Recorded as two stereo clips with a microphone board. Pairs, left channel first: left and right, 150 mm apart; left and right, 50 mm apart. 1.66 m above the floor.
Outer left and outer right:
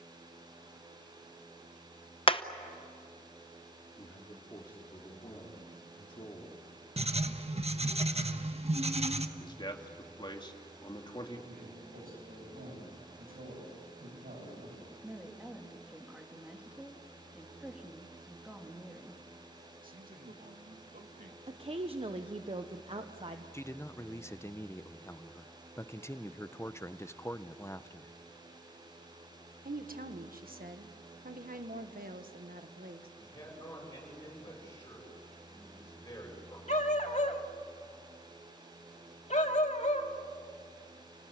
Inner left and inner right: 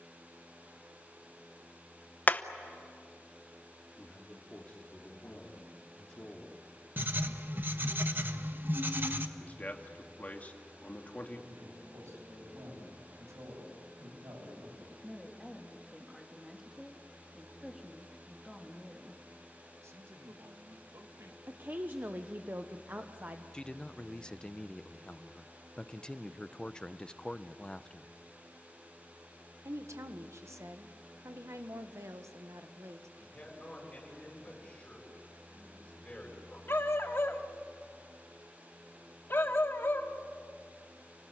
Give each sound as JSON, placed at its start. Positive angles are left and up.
{"t": 2.3, "sound": "hammering", "side_deg": 35, "distance_m": 0.8}
{"t": 4.0, "sound": "a man speaking", "side_deg": 30, "distance_m": 4.0}
{"t": 7.0, "sound": "writing", "side_deg": -45, "distance_m": 1.1}
{"t": 9.4, "sound": "a man speaking", "side_deg": 30, "distance_m": 2.5}
{"t": 11.5, "sound": "a man speaking", "side_deg": -80, "distance_m": 9.0}
{"t": 15.0, "sound": "a woman speaking", "side_deg": -10, "distance_m": 3.0}
{"t": 19.8, "sound": "a man speaking", "side_deg": -70, "distance_m": 2.5}
{"t": 21.5, "sound": "a woman speaking", "side_deg": -40, "distance_m": 1.0}
{"t": 23.5, "sound": "a man speaking", "side_deg": 15, "distance_m": 0.7}
{"t": 29.6, "sound": "a woman speaking", "side_deg": -75, "distance_m": 1.5}
{"t": 33.2, "sound": "a man speaking", "side_deg": 20, "distance_m": 8.5}
{"t": 36.7, "sound": "a dog barking", "side_deg": 50, "distance_m": 1.6}